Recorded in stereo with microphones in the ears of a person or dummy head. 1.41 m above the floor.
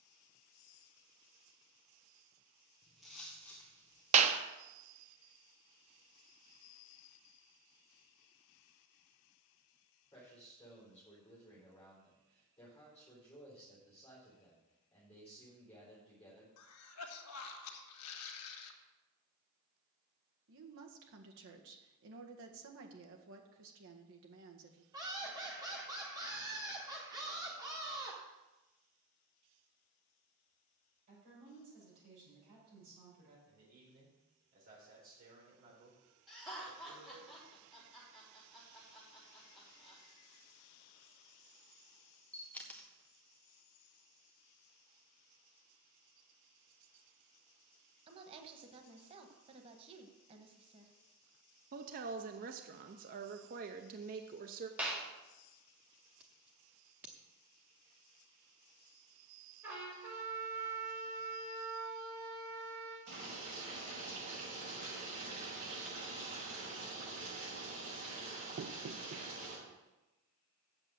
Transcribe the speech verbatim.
Precious stones were glittering around them. Their hearts rejoiced at the sight of them, and they soon gathered together. You must come to church in order that some idea of what Christianity demands of you. After a moment's hesitation, the captain sauntered up. In the evening, as I sat staring at my book, the image I'm not anxious about myself, but about you, Emissy said. Hotels and restaurants are required to make or serve.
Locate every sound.
2.8 s footsteps: 5° right (ahead or behind), 2 m; by 4.0 s 15° left (ahead or behind), 2.5 m
4.1 s a clap: 40° right (ahead or behind), 0.8 m
10.1 s a man speaking: 10° left (ahead or behind), 4 m
16.6 s a cough: 85° left, 1.7 m
20.5 s a woman speaking: 70° right (ahead or behind), 1.8 m
24.9 s laughter: 20° right (ahead or behind), 3 m
31.1 s a woman speaking: 50° right (ahead or behind), 6.5 m
33.5 s a man speaking: 50° right (ahead or behind), 4 m
36.3 s laughter: centre (ahead or behind), 5.5 m
42.3 s a camera shutter: 10° left (ahead or behind), 1.1 m
48.1 s a woman speaking: 30° right (ahead or behind), 1.3 m
51.7 s a woman speaking: 45° right (ahead or behind), 0.7 m
54.8 s a clap: 10° right (ahead or behind), 2 m
56.2 s scissors: 10° right (ahead or behind), 1.1 m
59.6 s a trumpet: 10° right (ahead or behind), 5.5 m
63.1 s boiling: 55° right (ahead or behind), 6.5 m
68.6 s knocking: 55° right (ahead or behind), 0.6 m